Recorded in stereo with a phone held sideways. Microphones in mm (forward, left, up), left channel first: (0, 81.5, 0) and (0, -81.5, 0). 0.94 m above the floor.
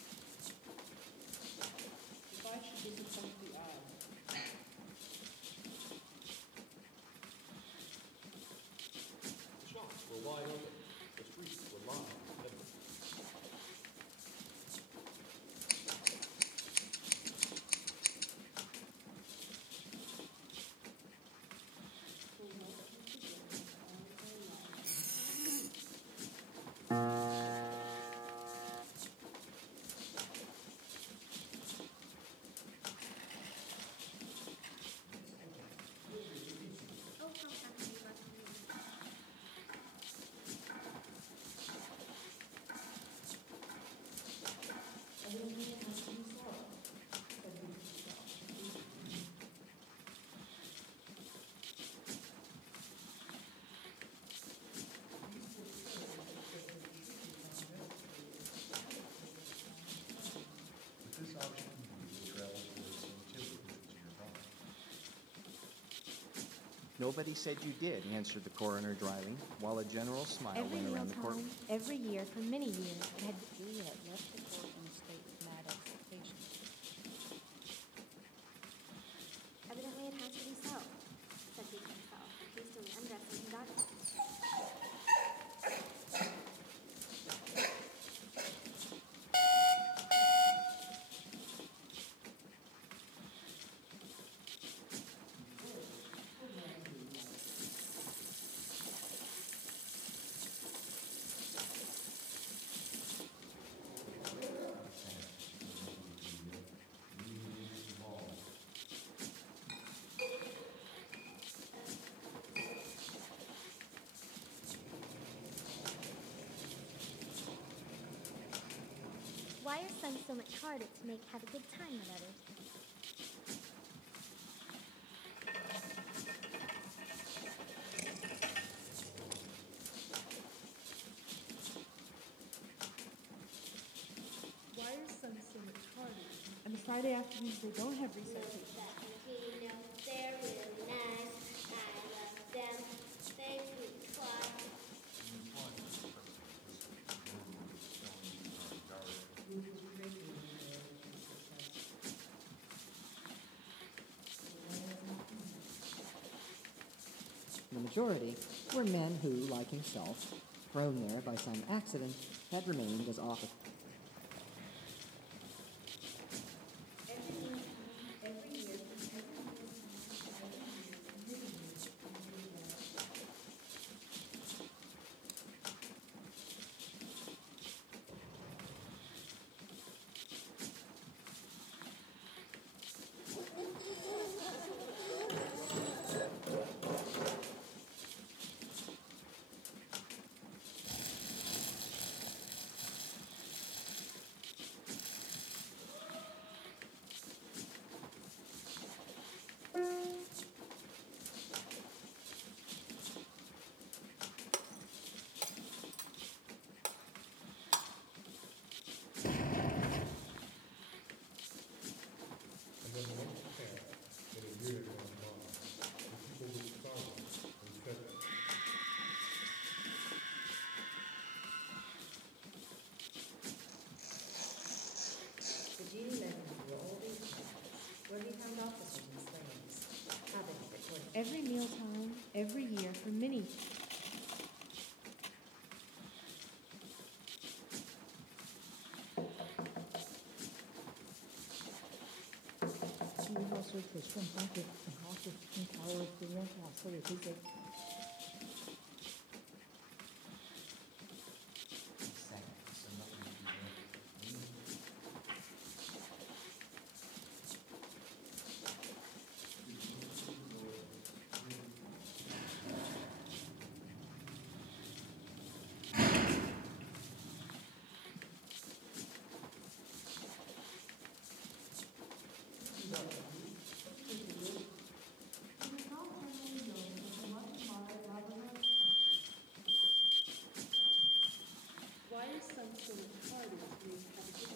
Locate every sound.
2.3 s a woman speaking: 50° left (ahead or behind), 3 m
4.1 s breathing: 70° right (ahead or behind), 2.5 m
9.6 s a man speaking: 40° left (ahead or behind), 3 m
15.7 s scissors: 70° left (ahead or behind), 0.8 m
22.4 s a woman speaking: 65° right (ahead or behind), 3 m
24.8 s a zipper: 70° right (ahead or behind), 1.3 m
26.9 s a piano: 25° right (ahead or behind), 0.6 m
33.0 s crushing: 55° left (ahead or behind), 6 m
35.0 s a man speaking: 65° right (ahead or behind), 9 m
37.2 s a woman speaking: 75° left (ahead or behind), 2.5 m
38.7 s ticking: 85° left, 7 m
45.2 s a woman speaking: 40° left (ahead or behind), 4.5 m
48.8 s a drawer: 85° right, 1.2 m
55.3 s a woman speaking: 70° left (ahead or behind), 6.5 m
61.0 s a man speaking: 5° left (ahead or behind), 4.5 m
67.0 s a man speaking: 25° right (ahead or behind), 0.6 m
70.5 s a woman speaking: 5° left (ahead or behind), 1.0 m
73.5 s a woman speaking: 30° right (ahead or behind), 1.0 m
79.7 s a woman speaking: 5° right (ahead or behind), 2 m
83.8 s a dog barking: 65° right (ahead or behind), 1.9 m
89.3 s an alarm: 60° left (ahead or behind), 2 m
95.3 s a man speaking: 45° right (ahead or behind), 7 m
97.4 s a running tap: 85° right, 2.5 m
103.3 s a zipper: 85° right, 6 m
104.8 s a man speaking: 15° left (ahead or behind), 5.5 m
109.7 s a clink: 85° right, 6.5 m
114.6 s boiling: 75° right (ahead or behind), 6 m
119.6 s a woman speaking: 5° right (ahead or behind), 1.0 m
125.3 s a rattle: 50° left (ahead or behind), 1.3 m
127.9 s a bird: 65° right (ahead or behind), 4.5 m
134.7 s a woman speaking: 70° right (ahead or behind), 1.7 m
136.7 s a woman speaking: 45° left (ahead or behind), 1.1 m
138.2 s singing: 45° right (ahead or behind), 3.5 m
145.2 s a man speaking: 25° left (ahead or behind), 5 m
149.4 s a woman speaking: 80° right, 5.5 m
154.4 s a woman speaking: 60° left (ahead or behind), 6.5 m
157.7 s a man speaking: 30° left (ahead or behind), 0.7 m
163.6 s footsteps: 50° right (ahead or behind), 3.5 m; by 168.1 s 75° right (ahead or behind), 9 m
167.1 s a woman speaking: 80° left, 5 m
169.1 s a woman speaking: 85° right, 10 m
175.3 s chewing: 70° right (ahead or behind), 1.6 m
178.1 s a sliding door: 40° right (ahead or behind), 4 m
183.2 s a squeak: 30° left (ahead or behind), 0.6 m
185.3 s hammering: 35° left (ahead or behind), 8.5 m
190.8 s crumpling: 35° left (ahead or behind), 4 m
195.8 s a gasp: 65° right (ahead or behind), 6.5 m
199.7 s a piano: centre (ahead or behind), 0.8 m
204.5 s breaking glass: 50° right (ahead or behind), 0.8 m
209.2 s a sliding door: 60° left (ahead or behind), 0.7 m
212.8 s a man speaking: 65° left (ahead or behind), 3 m
218.1 s a scream: 50° right (ahead or behind), 4.5 m
223.7 s tearing paper: 85° left, 4.5 m
225.8 s a woman speaking: 65° right (ahead or behind), 3 m
231.1 s a woman speaking: 55° left (ahead or behind), 1.3 m
233.6 s crushing: 40° left (ahead or behind), 1.0 m
239.2 s knocking: 70° left (ahead or behind), 0.8 m
243.2 s a woman speaking: 25° right (ahead or behind), 0.9 m
247.4 s a doorbell: 45° right (ahead or behind), 4 m
252.1 s a man speaking: 25° left (ahead or behind), 5 m
253.4 s a whoosh: 30° right (ahead or behind), 2.5 m
259.6 s a man speaking: 85° left, 6.5 m
262.2 s a door slam: 60° right (ahead or behind), 1.6 m
268.1 s a thud: 35° right (ahead or behind), 3.5 m
272.6 s a man speaking: 30° left (ahead or behind), 5 m
275.6 s a woman speaking: 15° right (ahead or behind), 8 m
278.6 s a fire alarm: 35° right (ahead or behind), 1.8 m
282.1 s a woman speaking: 65° right (ahead or behind), 2.5 m